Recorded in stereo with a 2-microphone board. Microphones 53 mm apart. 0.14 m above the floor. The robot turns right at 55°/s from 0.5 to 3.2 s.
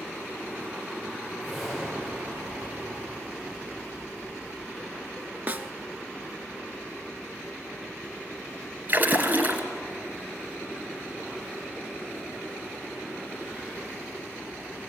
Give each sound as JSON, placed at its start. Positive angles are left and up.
{"t": 1.4, "sound": "a whoosh", "azimuth_deg": 170, "distance_m": 4.5}
{"t": 5.5, "sound": "a snare drum", "side_deg": -35, "distance_m": 0.5}
{"t": 8.9, "sound": "a splash", "side_deg": -40, "distance_m": 1.8}